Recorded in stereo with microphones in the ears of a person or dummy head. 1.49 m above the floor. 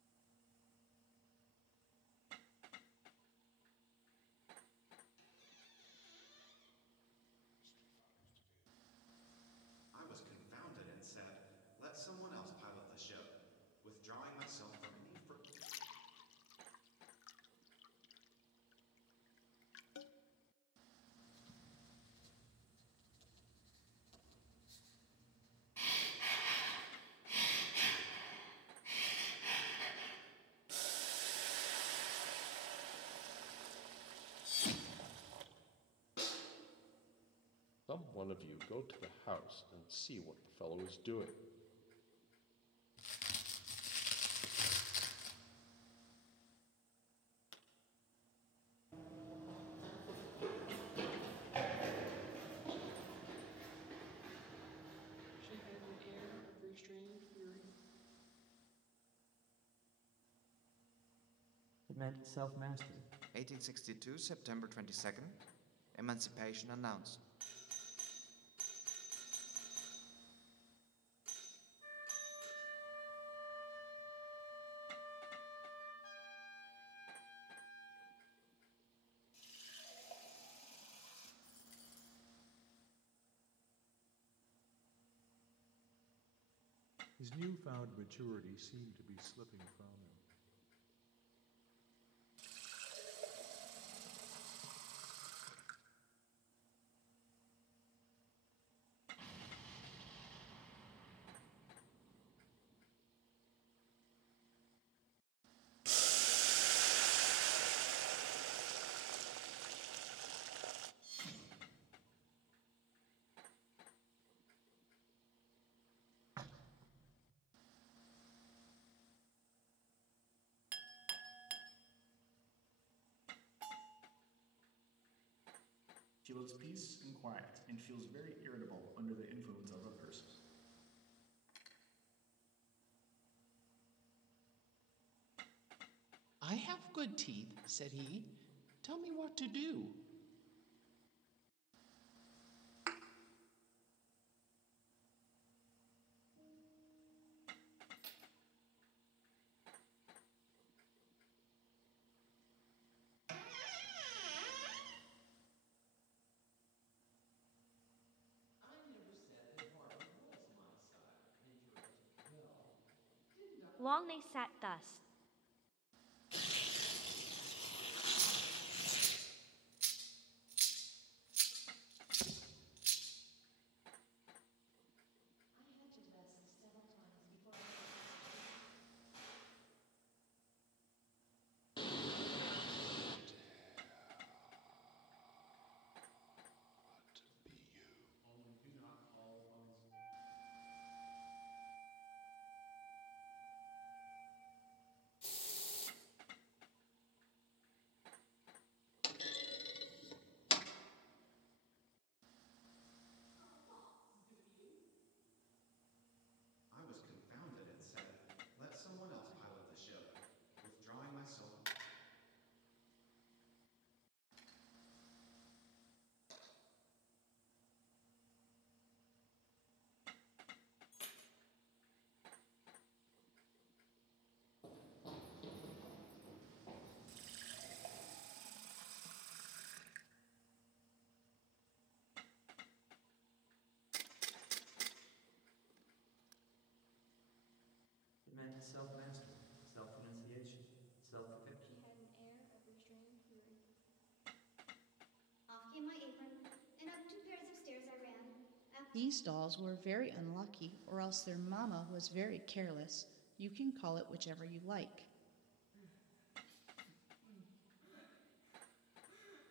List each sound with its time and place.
5.2 s a squeak: 60° left (ahead or behind), 3.5 m
7.6 s whispering: 40° left (ahead or behind), 5 m
9.9 s a man speaking: 85° left, 5 m
15.4 s a splash: 70° left (ahead or behind), 0.6 m
21.1 s writing: 25° left (ahead or behind), 7.5 m
25.8 s breathing: 10° left (ahead or behind), 4 m
30.7 s boiling: 25° right (ahead or behind), 1.1 m
34.5 s a thud: 35° left (ahead or behind), 1.1 m
36.2 s a snare drum: 55° left (ahead or behind), 5 m
37.9 s a man speaking: 25° left (ahead or behind), 1.0 m
43.0 s a crack: 40° left (ahead or behind), 1.2 m
47.5 s a pop: 60° left (ahead or behind), 1.2 m
48.9 s running footsteps: 10° left (ahead or behind), 1.7 m; by 56.4 s centre (ahead or behind), 7.5 m
55.4 s a woman speaking: 5° right (ahead or behind), 4 m
61.9 s a man speaking: 25° right (ahead or behind), 0.8 m
63.3 s a man speaking: 70° right (ahead or behind), 0.9 m
67.4 s a doorbell: 10° right (ahead or behind), 3.5 m
71.8 s a flute: 30° left (ahead or behind), 5.5 m
76.0 s a trumpet: 70° left (ahead or behind), 3.5 m
79.3 s a running tap: 30° left (ahead or behind), 2.5 m
81.4 s a dropped coin: 60° left (ahead or behind), 2 m
87.2 s a man speaking: 65° right (ahead or behind), 0.8 m
92.4 s a running tap: 25° right (ahead or behind), 0.7 m
99.2 s an explosion: 5° left (ahead or behind), 2.5 m
105.8 s boiling: 70° right (ahead or behind), 0.5 m
111.0 s a thud: centre (ahead or behind), 7.5 m
116.4 s knocking: 20° right (ahead or behind), 1.3 m
120.7 s a clink: 10° right (ahead or behind), 0.6 m
123.6 s a bell: 15° right (ahead or behind), 1.2 m
126.2 s a man speaking: 35° right (ahead or behind), 2.5 m
131.5 s cutlery clinking: 70° left (ahead or behind), 1.7 m
136.4 s a woman speaking: 35° right (ahead or behind), 1.1 m
142.9 s a thud: 15° right (ahead or behind), 1.1 m
146.4 s a guitar: 45° left (ahead or behind), 5 m
148.0 s keys jangling: 25° right (ahead or behind), 1.9 m
153.3 s a squeak: 45° right (ahead or behind), 1.1 m
158.6 s a woman speaking: 65° left (ahead or behind), 10 m
163.8 s a woman speaking: 5° left (ahead or behind), 0.6 m
166.3 s tearing paper: 30° left (ahead or behind), 1.0 m
168.2 s a dropped coin: 10° right (ahead or behind), 2 m
172.2 s a thud: 35° right (ahead or behind), 1.0 m
175.5 s a woman speaking: 50° left (ahead or behind), 6.5 m
177.5 s a gunshot: 30° left (ahead or behind), 5 m
181.8 s a bird: 25° left (ahead or behind), 1.0 m
183.3 s whispering: 10° right (ahead or behind), 3.5 m
188.2 s a man speaking: 60° left (ahead or behind), 9.5 m
189.9 s a flute: 5° left (ahead or behind), 9 m
195.2 s a hiss: 25° left (ahead or behind), 1.7 m
199.0 s a clunk: 25° left (ahead or behind), 1.1 m
203.4 s a woman speaking: 65° left (ahead or behind), 9.5 m
206.7 s a man speaking: 70° left (ahead or behind), 8.5 m
211.7 s a clap: 85° left, 4 m
214.3 s cutlery clinking: 80° left, 3.5 m
216.3 s tapping: 45° left (ahead or behind), 7 m
220.9 s keys jangling: 35° left (ahead or behind), 1.2 m
224.6 s running footsteps: 25° left (ahead or behind), 2.0 m; by 228.1 s 20° left (ahead or behind), 6 m
227.1 s a running tap: 50° right (ahead or behind), 1.0 m
233.9 s a gunshot: 60° right (ahead or behind), 1.4 m
238.3 s a man speaking: 80° left, 4 m
241.6 s a woman speaking: 35° left (ahead or behind), 3 m
245.5 s a woman speaking: 45° left (ahead or behind), 5.5 m
248.9 s a woman speaking: 70° right (ahead or behind), 0.6 m
255.7 s crying: 30° left (ahead or behind), 4.5 m